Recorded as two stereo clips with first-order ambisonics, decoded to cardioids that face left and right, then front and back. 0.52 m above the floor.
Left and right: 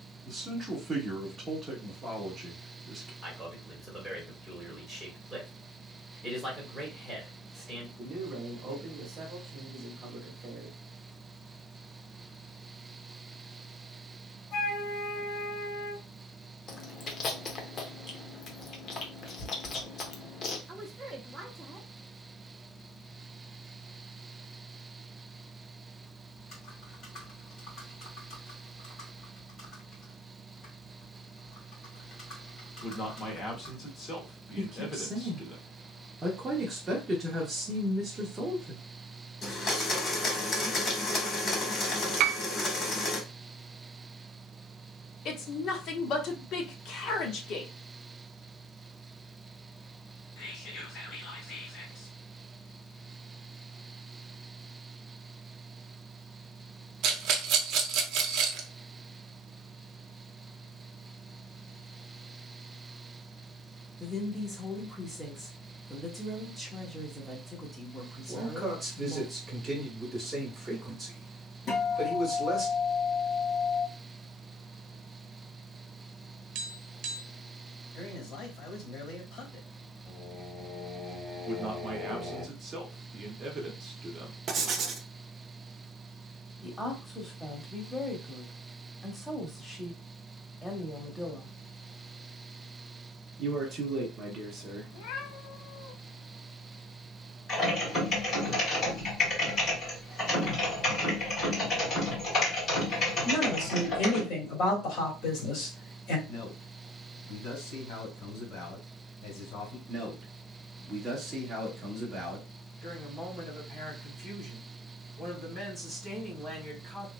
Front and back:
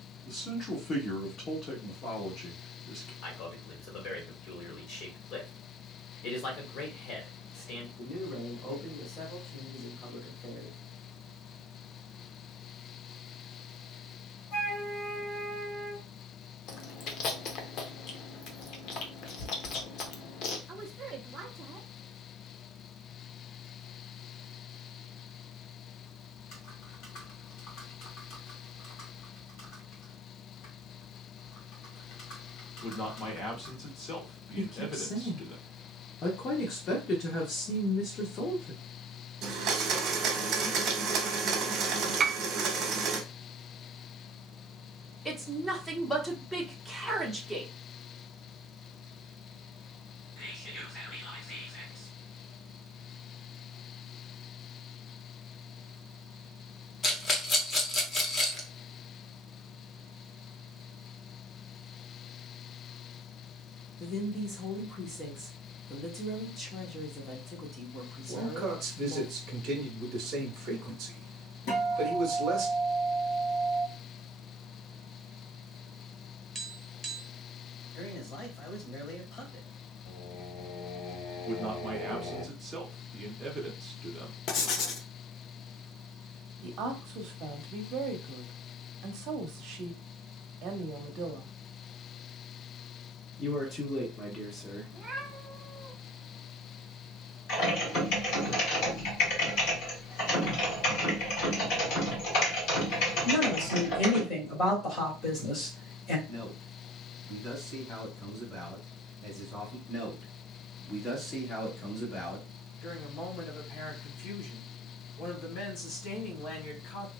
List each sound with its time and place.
0.2 s a man speaking: 25° right, 1.1 m
3.2 s a man speaking: straight ahead, 1.6 m
8.0 s a man speaking: 60° right, 1.6 m
14.5 s a flute: 40° left, 2 m
16.7 s chewing: 30° left, 0.7 m
20.7 s a woman speaking: 155° right, 0.6 m
26.4 s typing on a keyboard: 30° left, 2 m
32.8 s a man speaking: 40° left, 1.1 m
34.6 s a woman speaking: 25° right, 0.8 m
39.4 s a blender: 145° left, 1.0 m
42.2 s a piano: 110° right, 0.6 m
45.2 s a woman speaking: 85° left, 0.8 m
50.4 s whispering: 50° left, 1.6 m
57.0 s a rattle: 60° right, 0.7 m
64.0 s a woman speaking: 15° left, 1.1 m
68.3 s a man speaking: 145° right, 1.1 m
71.7 s a guitar: 25° left, 1.3 m
76.5 s tapping: 105° right, 0.8 m
77.9 s a man speaking: 50° left, 1.9 m
80.0 s singing: 15° right, 1.1 m
81.5 s a man speaking: 120° right, 0.9 m
84.5 s writing: 30° right, 0.5 m
86.6 s a woman speaking: 170° left, 0.9 m
93.4 s a man speaking: 55° right, 0.8 m
94.9 s a cat meowing: 95° left, 0.9 m
97.5 s typing on a keyboard: 25° left, 2 m
103.2 s a woman speaking: 55° left, 2.0 m
106.3 s a man speaking: 75° left, 2 m
109.9 s a man speaking: 30° right, 1.1 m
112.8 s a woman speaking: 5° left, 1.8 m